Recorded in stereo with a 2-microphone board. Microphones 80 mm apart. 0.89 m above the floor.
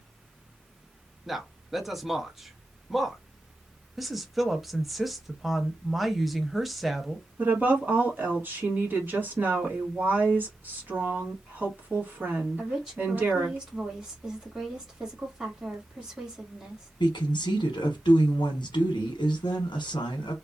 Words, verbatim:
Now, let us march. March! Missus Phillips insists upon my using her saddle. But above all else, she needed just now a wise, strong, helpful friend. A rich, raised voice is the greatest physical factor of persuasiveness. Be conceited of doing one's duty is then a sign of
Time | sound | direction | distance
1.3 | a man speaking | centre (ahead or behind) | 0.7 m
4.0 | a woman speaking | centre (ahead or behind) | 0.7 m
7.4 | a woman speaking | 25° right (ahead or behind) | 1.4 m
12.6 | a woman speaking | 10° right (ahead or behind) | 1.8 m
17.0 | a woman speaking | 75° left (ahead or behind) | 0.9 m